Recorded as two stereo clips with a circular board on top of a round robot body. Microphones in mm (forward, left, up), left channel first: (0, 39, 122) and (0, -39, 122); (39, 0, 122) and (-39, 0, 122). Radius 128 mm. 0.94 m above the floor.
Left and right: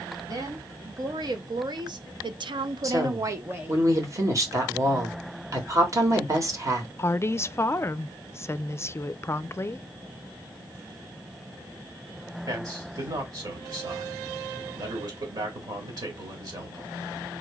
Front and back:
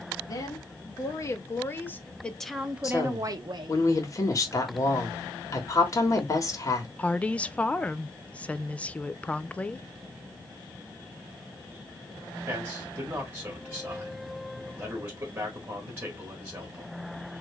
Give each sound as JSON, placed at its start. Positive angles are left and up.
{"t": 0.3, "sound": "a woman speaking", "azimuth_deg": -45, "distance_m": 1.7}
{"t": 2.8, "sound": "a woman speaking", "azimuth_deg": -45, "distance_m": 2.0}
{"t": 7.0, "sound": "a woman speaking", "azimuth_deg": 60, "distance_m": 0.5}
{"t": 12.5, "sound": "a man speaking", "azimuth_deg": -115, "distance_m": 2.0}